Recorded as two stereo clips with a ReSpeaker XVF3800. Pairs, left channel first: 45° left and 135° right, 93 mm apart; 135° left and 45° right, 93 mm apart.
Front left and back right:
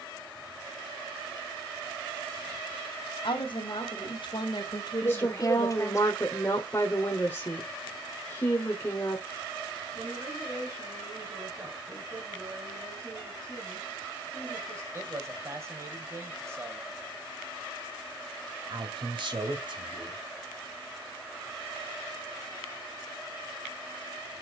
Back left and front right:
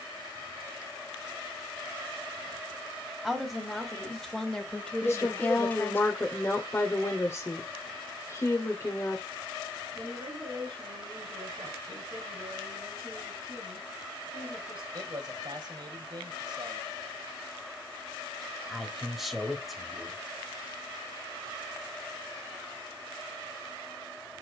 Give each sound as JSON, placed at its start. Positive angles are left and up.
{"t": 3.2, "sound": "a woman speaking", "azimuth_deg": 45, "distance_m": 2.5}
{"t": 5.0, "sound": "a woman speaking", "azimuth_deg": 95, "distance_m": 1.3}
{"t": 9.9, "sound": "a woman speaking", "azimuth_deg": -80, "distance_m": 4.5}
{"t": 14.9, "sound": "a man speaking", "azimuth_deg": -80, "distance_m": 1.8}
{"t": 18.7, "sound": "a man speaking", "azimuth_deg": -135, "distance_m": 1.6}